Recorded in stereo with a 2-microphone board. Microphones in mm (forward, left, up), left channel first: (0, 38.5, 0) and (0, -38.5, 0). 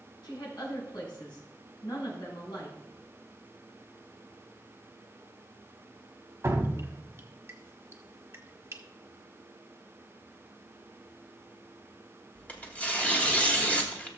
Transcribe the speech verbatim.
She had other places, none of them alike.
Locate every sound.
0.2 s a woman speaking: 70° left (ahead or behind), 5.5 m
6.4 s dripping: 35° right (ahead or behind), 1.1 m
12.3 s tearing paper: 20° left (ahead or behind), 1.3 m